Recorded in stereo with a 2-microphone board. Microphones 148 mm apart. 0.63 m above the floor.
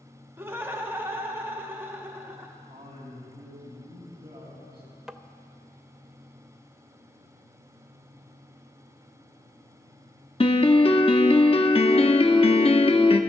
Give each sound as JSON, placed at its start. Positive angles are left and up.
{"t": 0.4, "sound": "laughter", "side_deg": -15, "distance_m": 1.2}
{"t": 2.7, "sound": "a man speaking", "side_deg": -40, "distance_m": 4.5}
{"t": 5.1, "sound": "tapping", "side_deg": -5, "distance_m": 0.6}
{"t": 10.4, "sound": "a piano", "side_deg": 40, "distance_m": 0.7}